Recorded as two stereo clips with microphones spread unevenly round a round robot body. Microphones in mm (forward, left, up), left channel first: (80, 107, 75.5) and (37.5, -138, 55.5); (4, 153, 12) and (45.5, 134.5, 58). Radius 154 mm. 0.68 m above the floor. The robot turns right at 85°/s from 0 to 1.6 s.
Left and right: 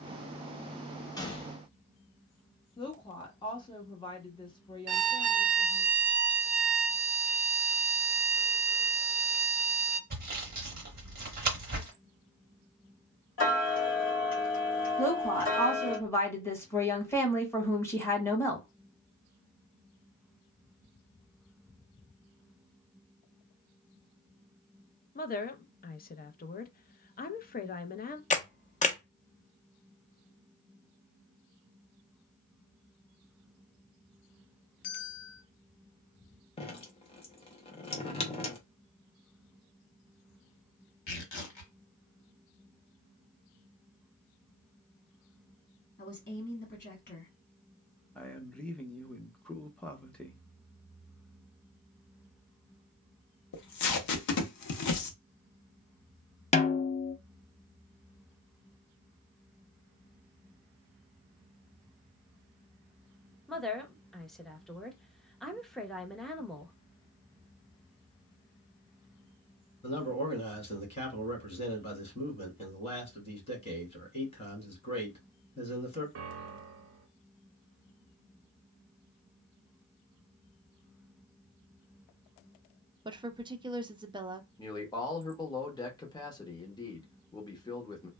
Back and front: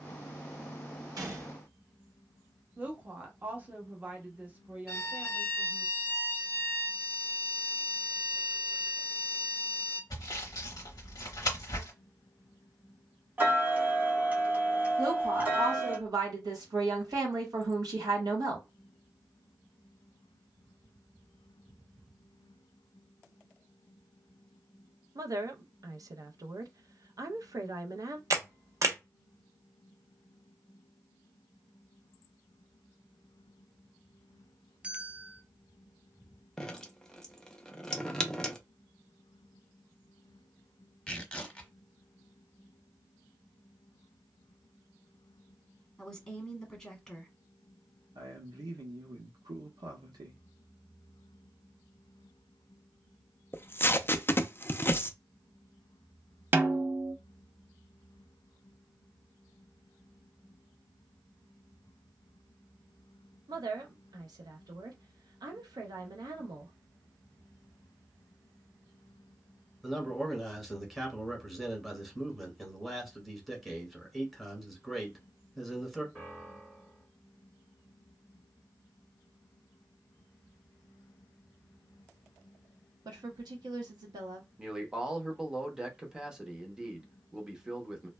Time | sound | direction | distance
1.2 | a gunshot | 15° left | 1.0 m
2.8 | a woman speaking | 135° left | 0.9 m
4.9 | a violin | 70° right | 0.7 m
10.1 | sawing | 160° right | 0.7 m
13.4 | ticking | 70° left | 1.6 m
15.0 | a woman speaking | straight ahead | 1.4 m
25.1 | a woman speaking | 35° left | 0.6 m
28.3 | a camera shutter | 15° left | 0.7 m
34.8 | a bell | 70° left | 0.6 m
36.6 | dripping | 150° left | 0.6 m
41.1 | tearing paper | 65° left | 1.2 m
46.0 | a woman speaking | 135° left | 1.4 m
48.1 | a man speaking | 10° right | 0.9 m
53.5 | tape being pulled | 110° left | 0.5 m
56.5 | a snare drum | 15° left | 0.6 m
63.5 | a woman speaking | 15° right | 0.7 m
69.8 | a man speaking | 145° left | 1.4 m
76.2 | a piano | 130° right | 0.5 m
83.0 | a woman speaking | 50° right | 0.5 m
84.6 | a man speaking | 150° left | 0.8 m